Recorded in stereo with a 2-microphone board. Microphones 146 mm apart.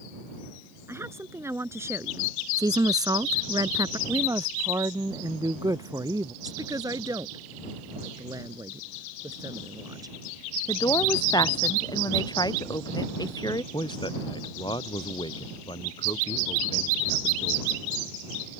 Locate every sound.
0.9 s a woman speaking: 20° right (ahead or behind)
2.6 s a woman speaking: 25° right (ahead or behind)
4.1 s a man speaking: 25° right (ahead or behind)
6.4 s a woman speaking: 25° right (ahead or behind)
10.7 s a woman speaking: 25° left (ahead or behind)
13.7 s a man speaking: 35° left (ahead or behind)